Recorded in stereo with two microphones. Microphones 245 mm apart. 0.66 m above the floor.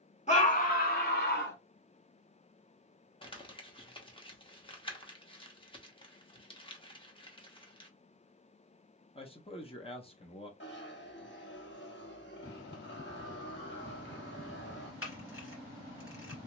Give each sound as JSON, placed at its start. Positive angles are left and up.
{"t": 0.3, "sound": "a scream", "side_deg": 30, "distance_m": 1.4}
{"t": 3.2, "sound": "crumpling", "side_deg": 20, "distance_m": 0.9}
{"t": 9.2, "sound": "a man speaking", "side_deg": 25, "distance_m": 0.6}
{"t": 10.6, "sound": "a zipper", "side_deg": 45, "distance_m": 1.4}
{"t": 15.0, "sound": "a camera shutter", "side_deg": 60, "distance_m": 1.8}